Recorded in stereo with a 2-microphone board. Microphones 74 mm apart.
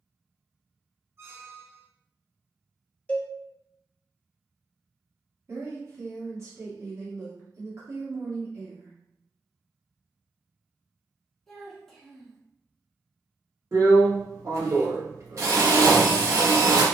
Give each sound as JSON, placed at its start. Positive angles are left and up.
{"t": 1.2, "sound": "a squeak", "side_deg": -35, "distance_m": 0.7}
{"t": 3.1, "sound": "a cowbell", "side_deg": 20, "distance_m": 0.5}
{"t": 5.5, "sound": "a woman speaking", "side_deg": -40, "distance_m": 1.4}
{"t": 11.5, "sound": "a child speaking", "side_deg": 5, "distance_m": 0.8}
{"t": 13.7, "sound": "a drill", "side_deg": -40, "distance_m": 1.1}